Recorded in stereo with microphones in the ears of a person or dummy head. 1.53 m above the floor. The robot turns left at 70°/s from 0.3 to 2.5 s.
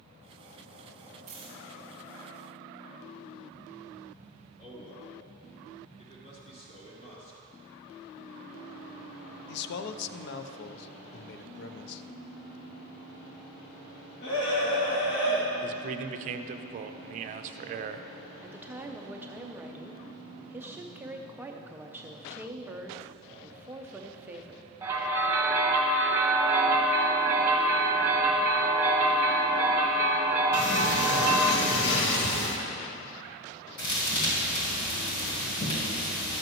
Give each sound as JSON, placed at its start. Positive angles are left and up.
{"t": 1.3, "sound": "a dropped coin", "side_deg": -40, "distance_m": 3.5}
{"t": 4.6, "sound": "a man speaking", "side_deg": 45, "distance_m": 3.5}
{"t": 9.5, "sound": "a man speaking", "side_deg": 60, "distance_m": 0.5}
{"t": 14.2, "sound": "a scream", "side_deg": 70, "distance_m": 1.7}
{"t": 15.6, "sound": "a man speaking", "side_deg": -40, "distance_m": 0.5}
{"t": 18.4, "sound": "a woman speaking", "side_deg": -15, "distance_m": 0.6}
{"t": 24.8, "sound": "a bell", "side_deg": -10, "distance_m": 1.4}
{"t": 30.5, "sound": "a sliding door", "side_deg": 60, "distance_m": 1.3}
{"t": 33.8, "sound": "a thud", "side_deg": 60, "distance_m": 3.5}